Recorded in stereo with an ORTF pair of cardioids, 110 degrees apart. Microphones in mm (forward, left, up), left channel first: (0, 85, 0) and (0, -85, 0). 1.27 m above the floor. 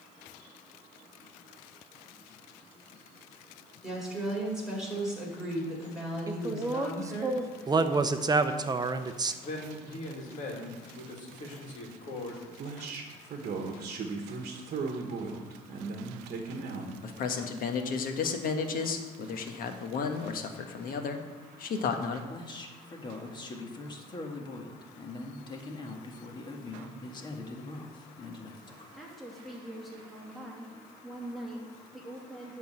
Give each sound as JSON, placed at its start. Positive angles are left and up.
{"t": 3.8, "sound": "a woman speaking", "azimuth_deg": -5, "distance_m": 4.5}
{"t": 6.3, "sound": "a woman speaking", "azimuth_deg": -20, "distance_m": 1.1}
{"t": 7.7, "sound": "a man speaking", "azimuth_deg": -25, "distance_m": 0.7}
{"t": 9.4, "sound": "a man speaking", "azimuth_deg": 45, "distance_m": 2.5}
{"t": 12.6, "sound": "a man speaking", "azimuth_deg": -50, "distance_m": 1.2}
{"t": 17.0, "sound": "a man speaking", "azimuth_deg": 60, "distance_m": 1.3}
{"t": 22.3, "sound": "a man speaking", "azimuth_deg": 25, "distance_m": 1.7}
{"t": 29.0, "sound": "a woman speaking", "azimuth_deg": 0, "distance_m": 2.5}